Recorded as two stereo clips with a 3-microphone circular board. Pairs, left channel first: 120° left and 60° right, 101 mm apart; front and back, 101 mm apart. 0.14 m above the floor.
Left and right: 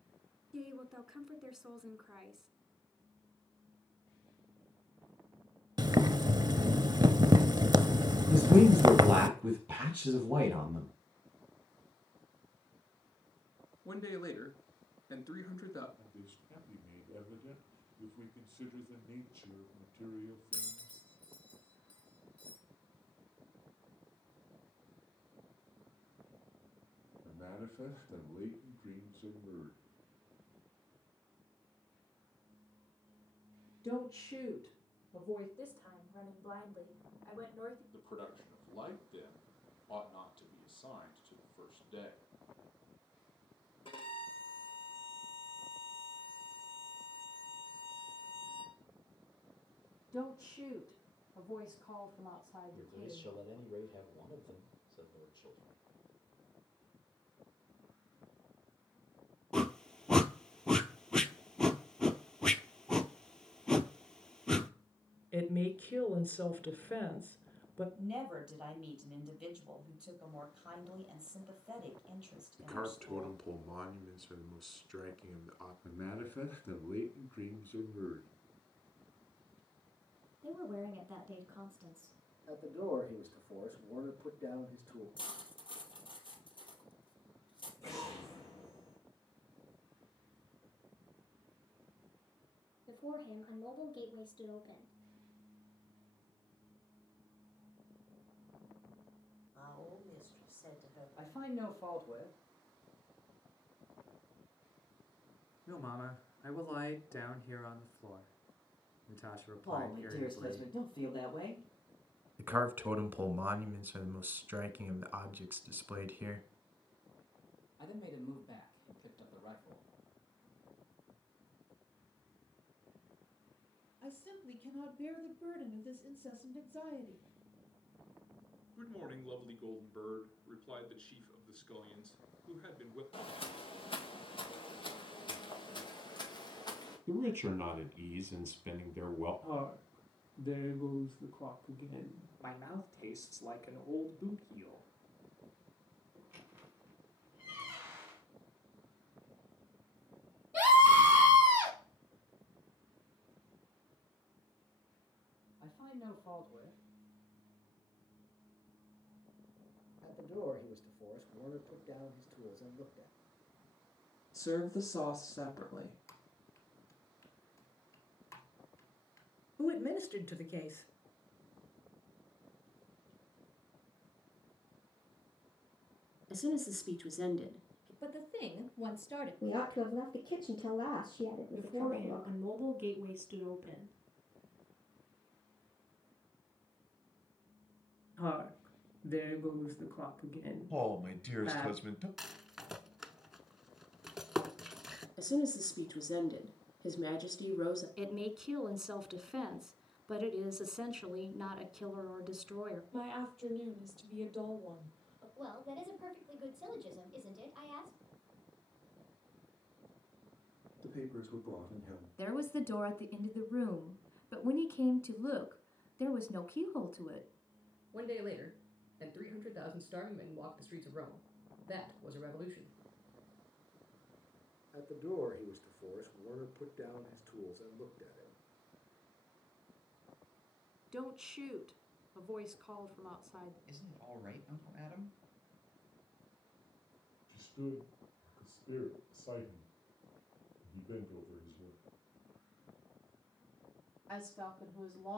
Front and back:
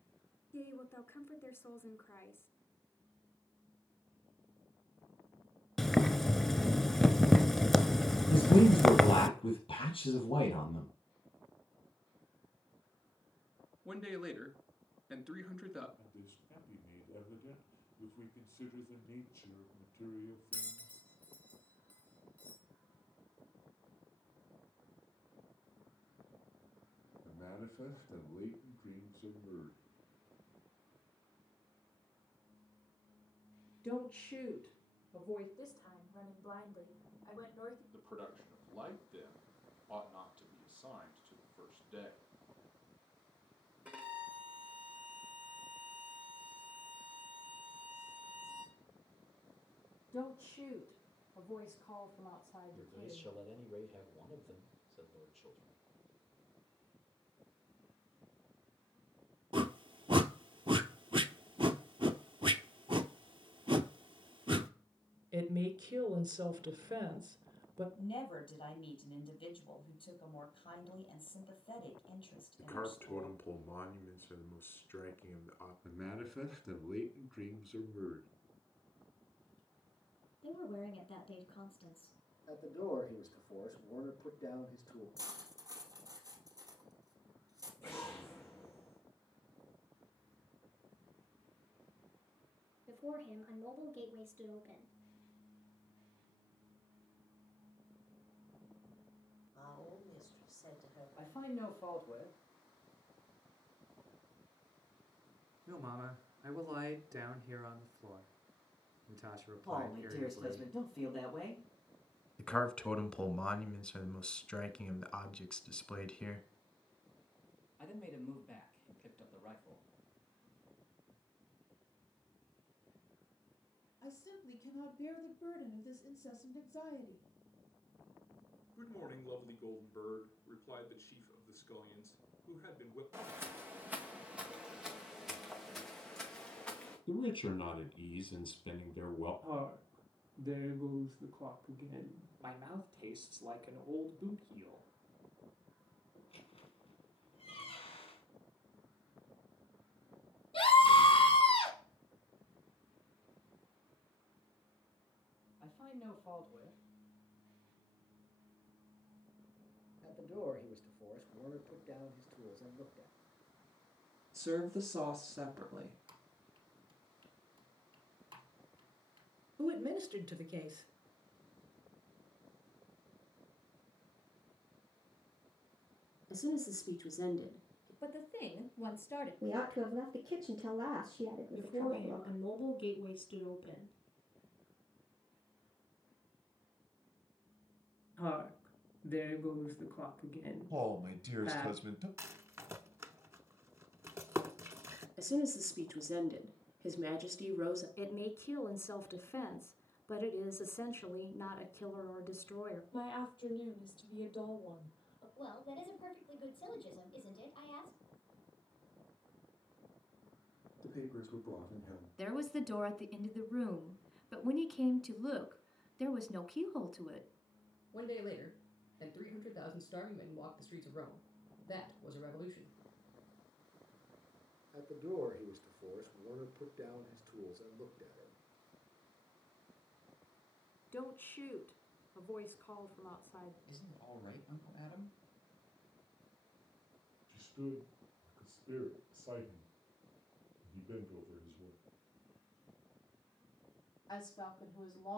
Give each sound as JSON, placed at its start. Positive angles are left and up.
{"t": 0.5, "sound": "a woman speaking", "azimuth_deg": 20, "distance_m": 1.3}
{"t": 5.8, "sound": "boiling", "azimuth_deg": -85, "distance_m": 0.6}
{"t": 8.3, "sound": "a man speaking", "azimuth_deg": 15, "distance_m": 3.5}
{"t": 13.8, "sound": "a man speaking", "azimuth_deg": 100, "distance_m": 1.6}
{"t": 16.0, "sound": "a man speaking", "azimuth_deg": 65, "distance_m": 4.0}
{"t": 20.5, "sound": "a bell", "azimuth_deg": 60, "distance_m": 1.8}
{"t": 27.2, "sound": "a man speaking", "azimuth_deg": 60, "distance_m": 4.5}
{"t": 33.8, "sound": "a woman speaking", "azimuth_deg": 80, "distance_m": 3.0}
{"t": 35.6, "sound": "a woman speaking", "azimuth_deg": 55, "distance_m": 6.5}
{"t": 37.9, "sound": "a man speaking", "azimuth_deg": 105, "distance_m": 3.5}
{"t": 43.9, "sound": "a violin", "azimuth_deg": 105, "distance_m": 1.8}
{"t": 50.1, "sound": "a woman speaking", "azimuth_deg": 70, "distance_m": 6.0}
{"t": 52.7, "sound": "a man speaking", "azimuth_deg": 90, "distance_m": 5.0}
{"t": 59.5, "sound": "a whoosh", "azimuth_deg": -155, "distance_m": 0.6}
{"t": 65.3, "sound": "a woman speaking", "azimuth_deg": -175, "distance_m": 1.8}
{"t": 68.0, "sound": "a woman speaking", "azimuth_deg": 20, "distance_m": 5.0}
{"t": 72.6, "sound": "a man speaking", "azimuth_deg": 35, "distance_m": 1.2}
{"t": 75.8, "sound": "a man speaking", "azimuth_deg": 100, "distance_m": 1.8}
{"t": 80.4, "sound": "a woman speaking", "azimuth_deg": 10, "distance_m": 4.0}
{"t": 82.5, "sound": "a man speaking", "azimuth_deg": 55, "distance_m": 6.5}
{"t": 85.2, "sound": "cutlery clinking", "azimuth_deg": 135, "distance_m": 1.9}
{"t": 87.8, "sound": "an explosion", "azimuth_deg": 65, "distance_m": 5.0}
{"t": 92.9, "sound": "a woman speaking", "azimuth_deg": 120, "distance_m": 3.0}
{"t": 99.5, "sound": "a woman speaking", "azimuth_deg": 55, "distance_m": 7.0}
{"t": 101.2, "sound": "a man speaking", "azimuth_deg": 65, "distance_m": 4.5}
{"t": 105.7, "sound": "a man speaking", "azimuth_deg": 165, "distance_m": 1.4}
{"t": 109.7, "sound": "a man speaking", "azimuth_deg": 85, "distance_m": 4.0}
{"t": 112.4, "sound": "a man speaking", "azimuth_deg": -60, "distance_m": 1.1}
{"t": 117.8, "sound": "a man speaking", "azimuth_deg": 85, "distance_m": 3.0}
{"t": 124.0, "sound": "a woman speaking", "azimuth_deg": 55, "distance_m": 3.5}
{"t": 128.8, "sound": "a man speaking", "azimuth_deg": 45, "distance_m": 2.0}
{"t": 133.1, "sound": "footsteps", "azimuth_deg": 120, "distance_m": 3.0}
{"t": 137.1, "sound": "a man speaking", "azimuth_deg": 10, "distance_m": 3.0}
{"t": 139.4, "sound": "a woman speaking", "azimuth_deg": 140, "distance_m": 3.0}
{"t": 142.4, "sound": "a man speaking", "azimuth_deg": 165, "distance_m": 2.5}
{"t": 146.2, "sound": "a squeak", "azimuth_deg": 15, "distance_m": 4.5}
{"t": 150.5, "sound": "a scream", "azimuth_deg": 15, "distance_m": 5.0}
{"t": 155.6, "sound": "a man speaking", "azimuth_deg": 85, "distance_m": 4.5}
{"t": 160.0, "sound": "a man speaking", "azimuth_deg": 80, "distance_m": 3.0}
{"t": 164.3, "sound": "a woman speaking", "azimuth_deg": 140, "distance_m": 1.8}
{"t": 166.1, "sound": "typing on a keyboard", "azimuth_deg": 170, "distance_m": 2.0}
{"t": 169.6, "sound": "a woman speaking", "azimuth_deg": 175, "distance_m": 1.9}
{"t": 176.3, "sound": "a woman speaking", "azimuth_deg": 35, "distance_m": 1.5}
{"t": 178.0, "sound": "a woman speaking", "azimuth_deg": 65, "distance_m": 2.5}
{"t": 179.4, "sound": "a woman speaking", "azimuth_deg": 140, "distance_m": 2.5}
{"t": 181.6, "sound": "a woman speaking", "azimuth_deg": 10, "distance_m": 3.5}
{"t": 188.2, "sound": "a woman speaking", "azimuth_deg": 65, "distance_m": 2.5}
{"t": 190.7, "sound": "a man speaking", "azimuth_deg": -160, "distance_m": 1.8}
{"t": 192.2, "sound": "a rattle", "azimuth_deg": -140, "distance_m": 0.6}
{"t": 195.2, "sound": "a woman speaking", "azimuth_deg": 140, "distance_m": 2.5}
{"t": 198.0, "sound": "a woman speaking", "azimuth_deg": 20, "distance_m": 1.2}
{"t": 202.9, "sound": "a woman speaking", "azimuth_deg": 35, "distance_m": 4.5}
{"t": 205.4, "sound": "a woman speaking", "azimuth_deg": 25, "distance_m": 4.5}
{"t": 210.8, "sound": "a man speaking", "azimuth_deg": 60, "distance_m": 5.0}
{"t": 212.2, "sound": "a woman speaking", "azimuth_deg": 95, "distance_m": 1.5}
{"t": 217.9, "sound": "a man speaking", "azimuth_deg": 5, "distance_m": 1.5}
{"t": 224.7, "sound": "a man speaking", "azimuth_deg": 170, "distance_m": 2.5}
{"t": 230.9, "sound": "a woman speaking", "azimuth_deg": 15, "distance_m": 1.1}
{"t": 233.7, "sound": "a man speaking", "azimuth_deg": 20, "distance_m": 3.5}
{"t": 237.3, "sound": "a man speaking", "azimuth_deg": 150, "distance_m": 3.5}
{"t": 244.1, "sound": "a woman speaking", "azimuth_deg": 50, "distance_m": 6.0}